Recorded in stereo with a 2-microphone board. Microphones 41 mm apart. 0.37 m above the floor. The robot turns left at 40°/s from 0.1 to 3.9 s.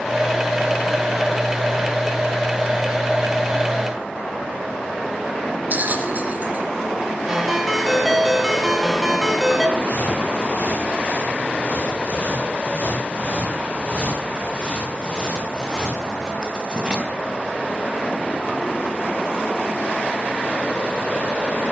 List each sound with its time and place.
5.7 s a bell: 50° right (ahead or behind), 2.5 m
7.3 s a ringtone: 10° right (ahead or behind), 2.5 m
9.8 s footsteps: 55° left (ahead or behind), 6 m; by 16.3 s 20° left (ahead or behind), 6 m
16.4 s writing: 20° right (ahead or behind), 3 m